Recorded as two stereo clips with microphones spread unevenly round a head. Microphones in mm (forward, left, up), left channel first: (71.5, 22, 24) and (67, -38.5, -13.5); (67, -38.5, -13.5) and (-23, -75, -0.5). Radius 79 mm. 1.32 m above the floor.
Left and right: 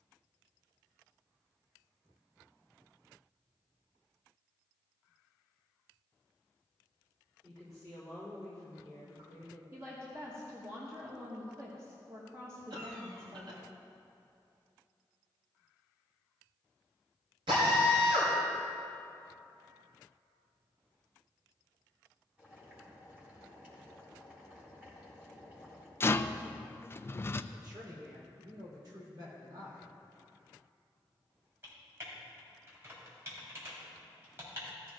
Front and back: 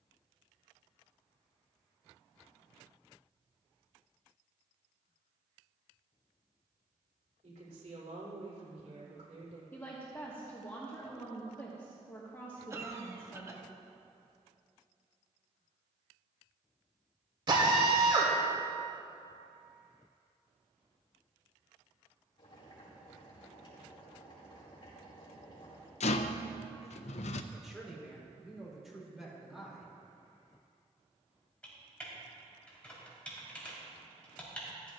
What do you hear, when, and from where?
7.4 s a woman speaking: 160° right, 3.5 m
9.7 s a woman speaking: 45° right, 1.7 m
12.7 s a cough: 100° right, 2 m
17.5 s a drill: 125° right, 3 m
22.4 s boiling: 15° right, 4 m
26.0 s a rattle: 25° left, 0.5 m
27.5 s a man speaking: 70° right, 4 m
31.6 s typing on a keyboard: 55° right, 4 m